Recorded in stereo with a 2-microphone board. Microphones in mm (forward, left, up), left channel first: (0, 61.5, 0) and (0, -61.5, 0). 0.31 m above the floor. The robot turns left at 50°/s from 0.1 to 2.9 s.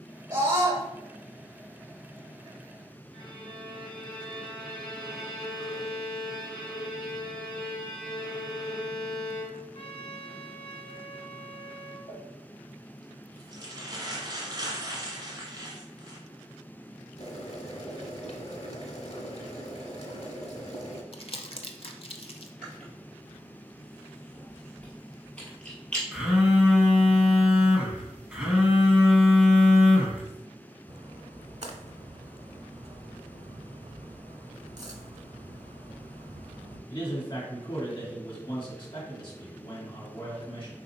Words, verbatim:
It is in fact recorded that he was once expected to speak when on royal commission.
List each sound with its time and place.
0.3 s a scream: 20° right (ahead or behind), 1.0 m
3.1 s a violin: centre (ahead or behind), 2 m
9.7 s a trumpet: 55° left (ahead or behind), 0.8 m
12.1 s crumpling: 35° right (ahead or behind), 1.8 m
17.2 s boiling: 55° left (ahead or behind), 1.0 m
21.1 s crumpling: 50° left (ahead or behind), 0.6 m
22.6 s chewing: 10° left (ahead or behind), 2.0 m
26.1 s a phone buzzing: 5° right (ahead or behind), 1.5 m
30.9 s a splash: 65° right (ahead or behind), 0.8 m
36.9 s a man speaking: 40° left (ahead or behind), 2 m